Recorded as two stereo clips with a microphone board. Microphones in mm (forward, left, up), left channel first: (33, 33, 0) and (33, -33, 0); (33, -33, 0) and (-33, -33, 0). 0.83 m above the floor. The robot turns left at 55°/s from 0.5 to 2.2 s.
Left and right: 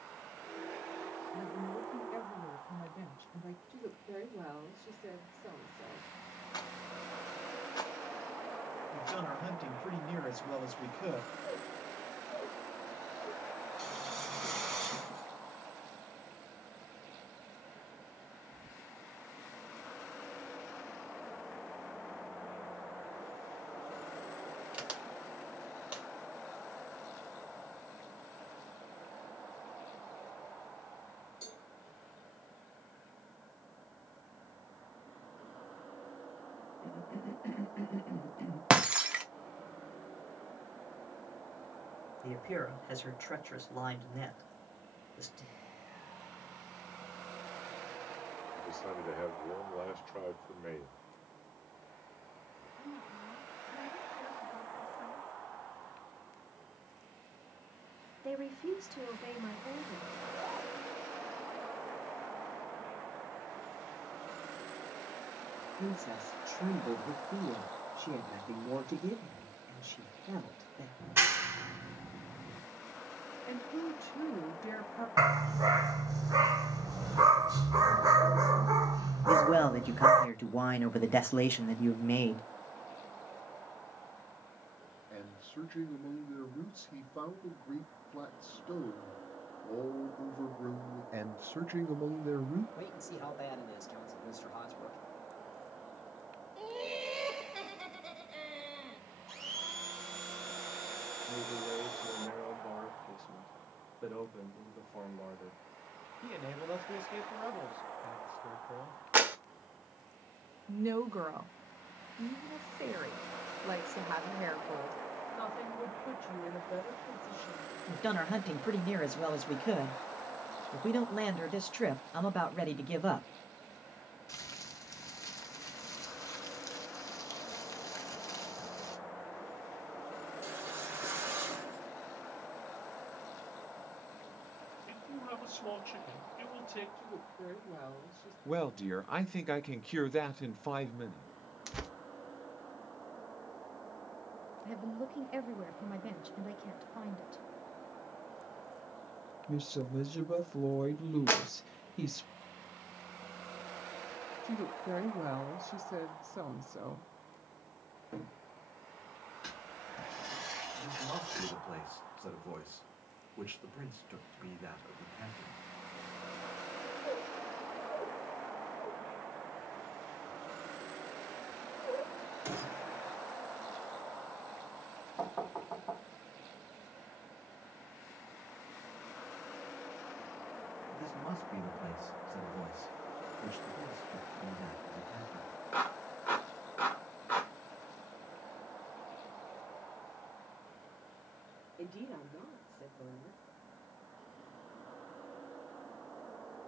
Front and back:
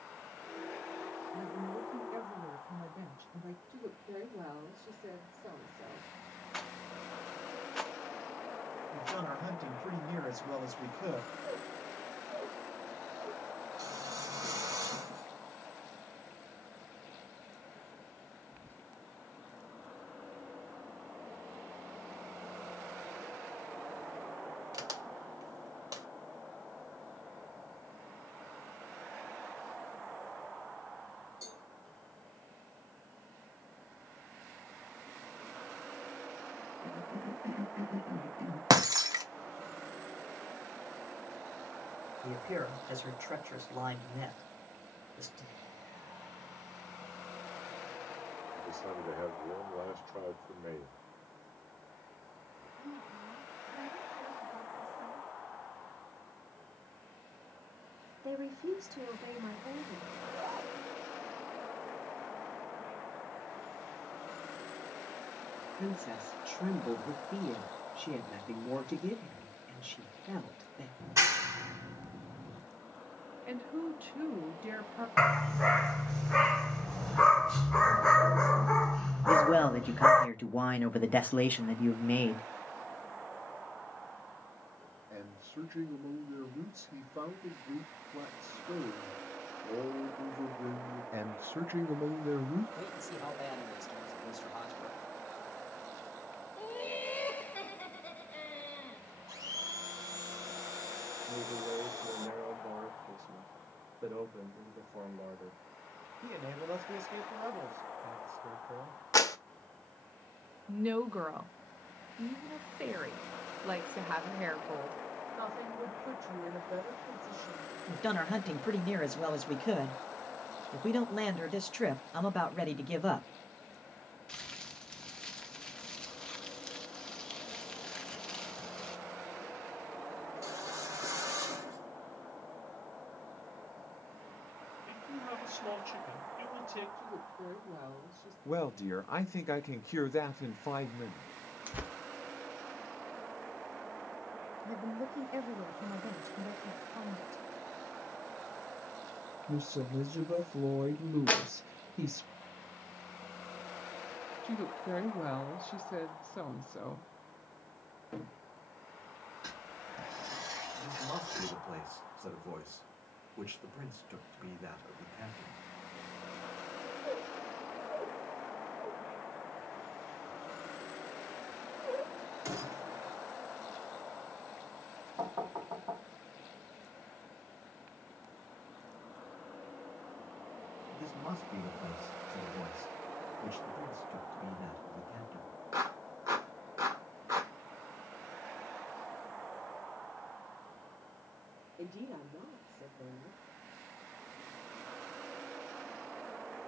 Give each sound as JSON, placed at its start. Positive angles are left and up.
{"t": 1.3, "sound": "a woman speaking", "azimuth_deg": -175, "distance_m": 1.7}
{"t": 3.7, "sound": "a woman speaking", "azimuth_deg": -160, "distance_m": 1.6}
{"t": 6.5, "sound": "a rattle", "azimuth_deg": 85, "distance_m": 0.6}
{"t": 8.9, "sound": "a man speaking", "azimuth_deg": 165, "distance_m": 1.2}
{"t": 11.3, "sound": "a squeak", "azimuth_deg": 145, "distance_m": 2.0}
{"t": 13.7, "sound": "a whoosh", "azimuth_deg": 170, "distance_m": 1.6}
{"t": 18.5, "sound": "whispering", "azimuth_deg": -40, "distance_m": 1.2}
{"t": 24.7, "sound": "a crack", "azimuth_deg": -165, "distance_m": 2.0}
{"t": 31.4, "sound": "a cowbell", "azimuth_deg": 165, "distance_m": 2.0}
{"t": 36.8, "sound": "a cough", "azimuth_deg": 140, "distance_m": 0.9}
{"t": 38.7, "sound": "breaking glass", "azimuth_deg": -165, "distance_m": 0.7}
{"t": 42.2, "sound": "a man speaking", "azimuth_deg": 140, "distance_m": 2.5}
{"t": 45.4, "sound": "whispering", "azimuth_deg": -175, "distance_m": 3.0}
{"t": 48.5, "sound": "a man speaking", "azimuth_deg": 170, "distance_m": 2.5}
{"t": 52.8, "sound": "a woman speaking", "azimuth_deg": 150, "distance_m": 2.5}
{"t": 58.2, "sound": "a woman speaking", "azimuth_deg": -175, "distance_m": 1.7}
{"t": 60.1, "sound": "a zipper", "azimuth_deg": -145, "distance_m": 1.1}
{"t": 65.6, "sound": "a woman speaking", "azimuth_deg": -105, "distance_m": 1.2}
{"t": 71.0, "sound": "a clap", "azimuth_deg": -145, "distance_m": 1.5}
{"t": 73.5, "sound": "a woman speaking", "azimuth_deg": 120, "distance_m": 0.8}
{"t": 75.2, "sound": "a dog barking", "azimuth_deg": -80, "distance_m": 1.6}
{"t": 79.3, "sound": "a man speaking", "azimuth_deg": 50, "distance_m": 0.7}
{"t": 85.1, "sound": "a man speaking", "azimuth_deg": 150, "distance_m": 1.4}
{"t": 91.1, "sound": "a man speaking", "azimuth_deg": -135, "distance_m": 0.5}
{"t": 92.8, "sound": "a man speaking", "azimuth_deg": 95, "distance_m": 1.1}
{"t": 96.6, "sound": "laughter", "azimuth_deg": -25, "distance_m": 0.7}
{"t": 99.3, "sound": "a blender", "azimuth_deg": 175, "distance_m": 1.6}
{"t": 101.3, "sound": "a man speaking", "azimuth_deg": 170, "distance_m": 2.0}
{"t": 106.2, "sound": "a man speaking", "azimuth_deg": -150, "distance_m": 0.8}
{"t": 109.1, "sound": "a clap", "azimuth_deg": -30, "distance_m": 0.8}
{"t": 110.7, "sound": "a woman speaking", "azimuth_deg": -115, "distance_m": 0.5}
{"t": 115.3, "sound": "a woman speaking", "azimuth_deg": 150, "distance_m": 2.5}
{"t": 117.9, "sound": "a man speaking", "azimuth_deg": 55, "distance_m": 0.7}
{"t": 124.3, "sound": "crumpling", "azimuth_deg": 75, "distance_m": 0.6}
{"t": 130.4, "sound": "a whoosh", "azimuth_deg": -150, "distance_m": 1.2}
{"t": 134.9, "sound": "a man speaking", "azimuth_deg": 140, "distance_m": 1.7}
{"t": 137.0, "sound": "a woman speaking", "azimuth_deg": 165, "distance_m": 2.5}
{"t": 138.4, "sound": "a man speaking", "azimuth_deg": 10, "distance_m": 0.5}
{"t": 141.7, "sound": "tearing paper", "azimuth_deg": -165, "distance_m": 0.7}
{"t": 144.7, "sound": "a woman speaking", "azimuth_deg": -160, "distance_m": 0.6}
{"t": 149.5, "sound": "a woman speaking", "azimuth_deg": 175, "distance_m": 0.8}
{"t": 151.3, "sound": "a clap", "azimuth_deg": 50, "distance_m": 0.7}
{"t": 154.4, "sound": "a woman speaking", "azimuth_deg": -65, "distance_m": 0.7}
{"t": 158.1, "sound": "a cupboard door", "azimuth_deg": -85, "distance_m": 0.7}
{"t": 159.4, "sound": "writing", "azimuth_deg": 180, "distance_m": 2.0}
{"t": 160.7, "sound": "a man speaking", "azimuth_deg": -145, "distance_m": 1.6}
{"t": 166.9, "sound": "a squeak", "azimuth_deg": 100, "distance_m": 0.9}
{"t": 172.4, "sound": "a gunshot", "azimuth_deg": -145, "distance_m": 0.7}
{"t": 175.2, "sound": "knocking", "azimuth_deg": 170, "distance_m": 1.5}
{"t": 180.9, "sound": "a man speaking", "azimuth_deg": 140, "distance_m": 2.0}
{"t": 185.7, "sound": "a clap", "azimuth_deg": 150, "distance_m": 2.0}
{"t": 191.8, "sound": "a woman speaking", "azimuth_deg": 155, "distance_m": 1.7}